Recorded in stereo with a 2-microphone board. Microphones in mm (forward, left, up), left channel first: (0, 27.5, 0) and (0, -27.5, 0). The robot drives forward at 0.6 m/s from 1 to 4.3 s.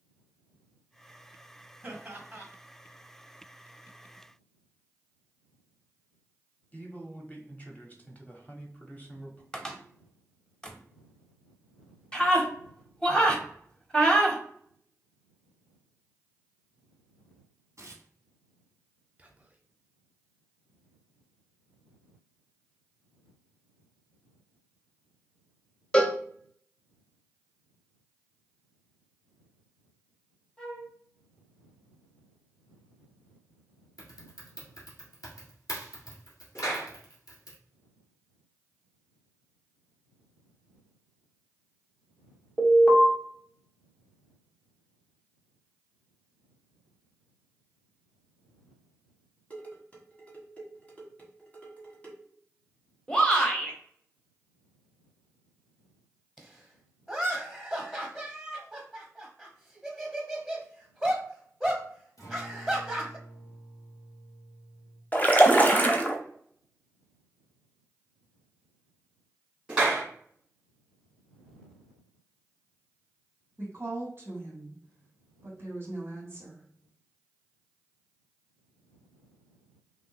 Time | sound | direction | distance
1.8 | laughter | 25° right (ahead or behind) | 1.8 m
6.7 | a man speaking | 25° left (ahead or behind) | 1.1 m
9.5 | a cupboard door | 10° left (ahead or behind) | 0.7 m
12.1 | a scream | 15° left (ahead or behind) | 1.1 m
17.8 | tearing paper | 50° right (ahead or behind) | 1.1 m
19.2 | whispering | 25° right (ahead or behind) | 1.0 m
25.9 | a cowbell | 15° left (ahead or behind) | 0.5 m
30.6 | a flute | 15° left (ahead or behind) | 1.7 m
34.0 | typing on a keyboard | 80° left | 1.6 m
36.5 | a clap | 65° left (ahead or behind) | 2.5 m
42.6 | an alarm | 15° left (ahead or behind) | 1.6 m
49.5 | dishes clattering | 25° left (ahead or behind) | 1.5 m
53.1 | a shout | 15° left (ahead or behind) | 0.9 m
56.4 | laughter | centre (ahead or behind) | 0.9 m
62.2 | a guitar | 75° left (ahead or behind) | 2.5 m
65.1 | a splash | 30° left (ahead or behind) | 0.7 m
69.7 | a clap | 15° right (ahead or behind) | 2 m
73.6 | a woman speaking | 40° right (ahead or behind) | 2.5 m